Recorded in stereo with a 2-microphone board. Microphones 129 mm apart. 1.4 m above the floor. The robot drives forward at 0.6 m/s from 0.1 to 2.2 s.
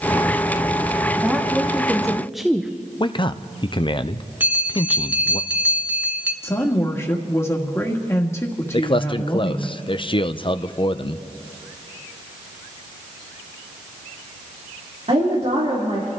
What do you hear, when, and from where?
1.2 s a woman speaking: centre (ahead or behind), 1.3 m
3.0 s a man speaking: 40° left (ahead or behind), 0.6 m
4.4 s a bell: 15° right (ahead or behind), 0.9 m
6.4 s a woman speaking: 20° left (ahead or behind), 1.9 m
8.7 s a man speaking: 40° left (ahead or behind), 0.5 m
15.1 s a woman speaking: 55° right (ahead or behind), 3.5 m